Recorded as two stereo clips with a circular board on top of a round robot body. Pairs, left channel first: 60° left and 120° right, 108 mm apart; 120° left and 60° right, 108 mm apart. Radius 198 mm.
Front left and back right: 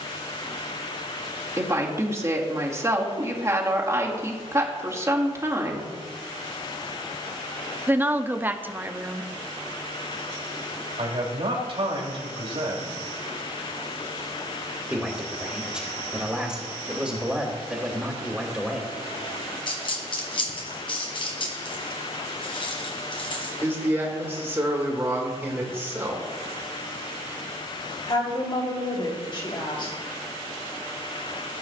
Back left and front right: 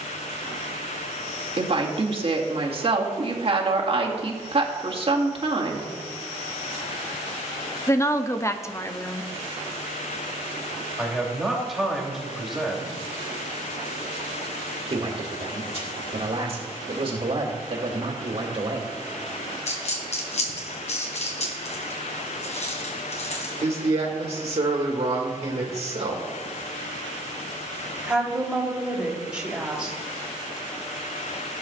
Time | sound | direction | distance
1.6 | a woman speaking | 60° right | 2 m
7.9 | a woman speaking | 175° left | 0.9 m
11.0 | a man speaking | 150° right | 3 m
14.9 | a man speaking | 40° right | 2.5 m
19.7 | a dropped coin | 105° left | 1.7 m
23.6 | a man speaking | 55° right | 2.5 m
28.1 | a woman speaking | 20° left | 3.5 m